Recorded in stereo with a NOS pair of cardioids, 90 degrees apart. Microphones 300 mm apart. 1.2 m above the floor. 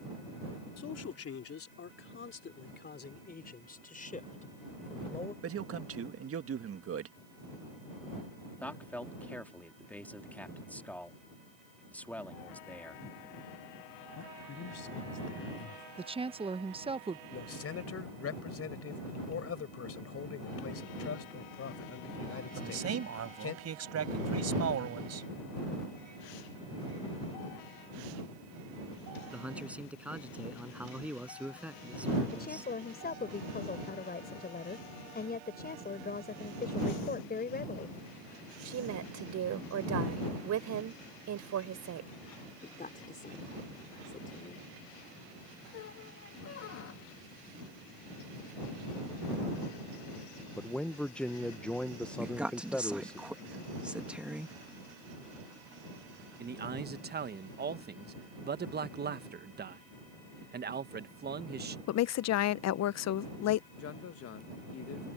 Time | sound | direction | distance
0.8 | a man speaking | 60° left | ?
5.4 | a man speaking | 50° right | ?
8.6 | a man speaking | 5° left | ?
14.2 | a man speaking | 60° left | ?
16.0 | a woman speaking | 20° right | ?
17.3 | a man speaking | 50° left | ?
22.6 | a man speaking | 55° right | ?
29.3 | a man speaking | 5° right | ?
32.3 | a woman speaking | 30° left | ?
38.6 | a woman speaking | 65° right | ?
42.6 | a woman speaking | 30° left | ?
45.7 | a squeak | 50° left | ?
50.6 | a man speaking | 5° left | ?
52.2 | a woman speaking | 5° right | ?
56.4 | a man speaking | 35° right | ?
61.9 | a woman speaking | 65° left | ?
63.8 | a man speaking | 50° left | ?